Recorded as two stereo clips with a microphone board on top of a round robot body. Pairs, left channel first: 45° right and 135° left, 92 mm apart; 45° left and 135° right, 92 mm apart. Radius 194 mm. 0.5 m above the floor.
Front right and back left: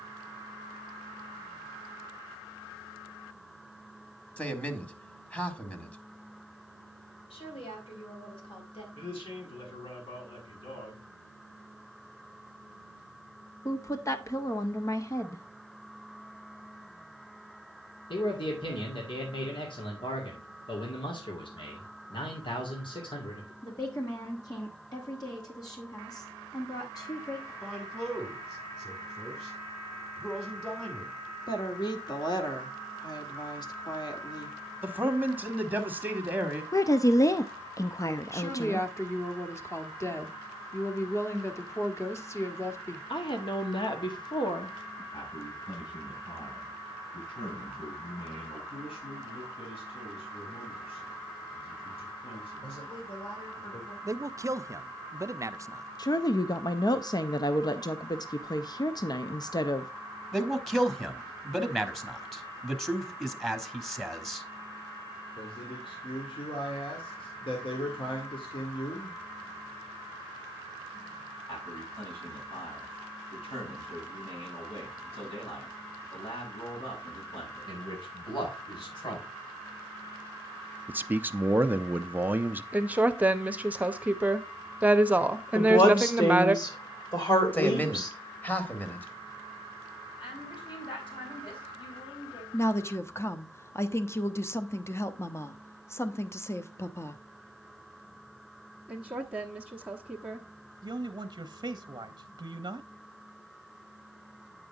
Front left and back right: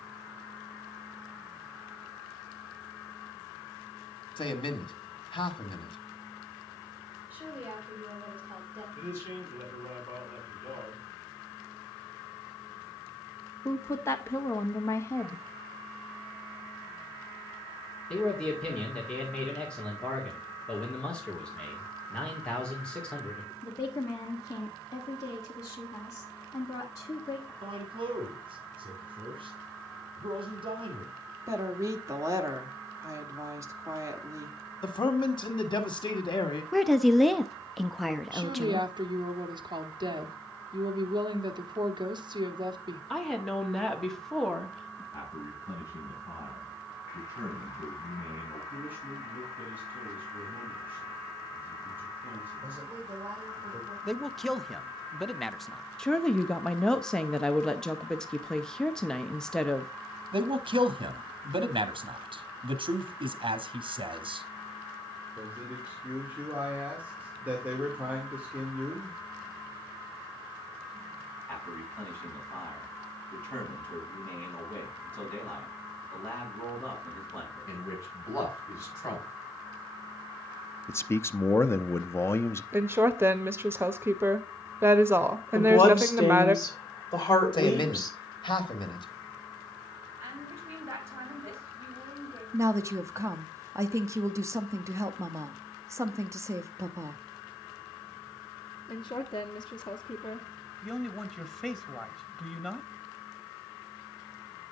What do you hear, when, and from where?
4.4 s a man speaking: 30° left, 1.9 m
7.3 s a woman speaking: 60° right, 3.5 m
8.9 s a man speaking: 20° right, 5.5 m
13.7 s a woman speaking: straight ahead, 1.6 m
18.1 s a man speaking: 30° right, 2.5 m
23.6 s a woman speaking: 5° right, 2.0 m
27.6 s a man speaking: 120° right, 2.5 m
31.5 s a woman speaking: 80° right, 1.8 m
34.8 s a man speaking: 65° left, 1.6 m
36.7 s a woman speaking: 45° right, 0.8 m
38.3 s a woman speaking: 105° right, 1.3 m
43.1 s a woman speaking: 40° right, 2.0 m
45.1 s a man speaking: 10° right, 6.5 m
48.7 s a man speaking: 65° right, 5 m
52.6 s a man speaking: 65° right, 3 m
54.0 s a man speaking: 130° left, 0.7 m
56.0 s a woman speaking: 35° right, 0.8 m
60.3 s a man speaking: 135° right, 1.4 m
65.4 s a man speaking: 60° right, 1.9 m
71.5 s a man speaking: 25° right, 6 m
77.7 s a man speaking: 15° right, 6 m
80.9 s a man speaking: 80° left, 0.7 m
82.7 s a woman speaking: 170° right, 1.1 m
85.5 s a woman speaking: 5° right, 3 m
87.5 s a man speaking: 25° left, 1.9 m
90.2 s a woman speaking: 75° right, 4.5 m
92.5 s a woman speaking: 95° right, 1.0 m
98.9 s a woman speaking: 60° left, 1.2 m
100.8 s a man speaking: 125° left, 1.0 m